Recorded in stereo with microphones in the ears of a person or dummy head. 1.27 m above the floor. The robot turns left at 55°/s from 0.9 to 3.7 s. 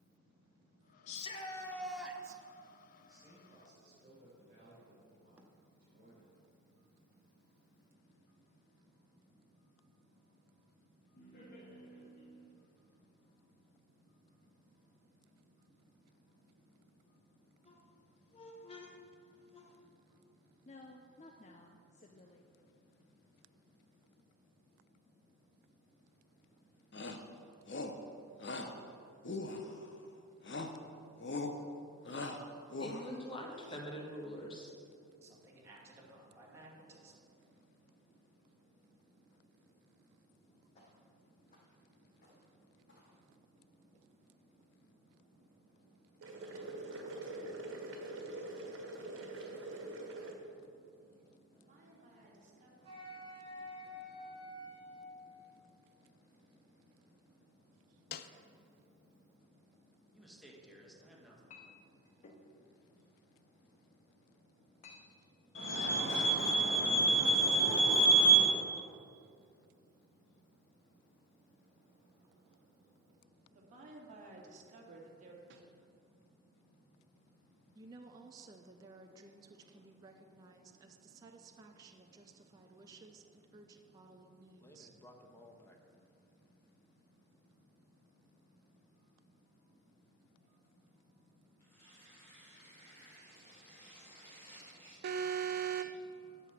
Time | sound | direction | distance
1.1 | a shout | 45° left | 1.3 m
3.0 | a man speaking | straight ahead | 4.5 m
5.4 | a thud | 10° right (ahead or behind) | 1.0 m
11.2 | laughter | 55° left (ahead or behind) | 2.0 m
17.6 | a squeak | 35° left (ahead or behind) | 1.6 m
20.6 | a woman speaking | 35° left (ahead or behind) | 0.6 m
26.9 | a shout | 55° left (ahead or behind) | 0.9 m
32.8 | a woman speaking | 30° left (ahead or behind) | 1.5 m
35.2 | a man speaking | 15° right (ahead or behind) | 2.5 m
40.8 | footsteps | 40° left (ahead or behind) | 2.5 m
46.2 | boiling | 70° right (ahead or behind) | 1.7 m
51.5 | a woman speaking | 50° right (ahead or behind) | 3.5 m
52.8 | a flute | 40° right (ahead or behind) | 3.5 m
58.1 | a snare drum | 55° left (ahead or behind) | 0.5 m
60.1 | a man speaking | 5° right (ahead or behind) | 2 m
61.5 | a clink | 50° left (ahead or behind) | 1.0 m
65.5 | a fire alarm | 70° left (ahead or behind) | 3 m
73.5 | a woman speaking | 50° right (ahead or behind) | 2 m
75.5 | a whoosh | 65° right (ahead or behind) | 1.1 m
77.8 | a woman speaking | 25° right (ahead or behind) | 0.5 m
84.6 | a man speaking | 15° left (ahead or behind) | 1.0 m
91.6 | tearing paper | 10° left (ahead or behind) | 4.5 m
95.0 | an alarm | 60° right (ahead or behind) | 0.6 m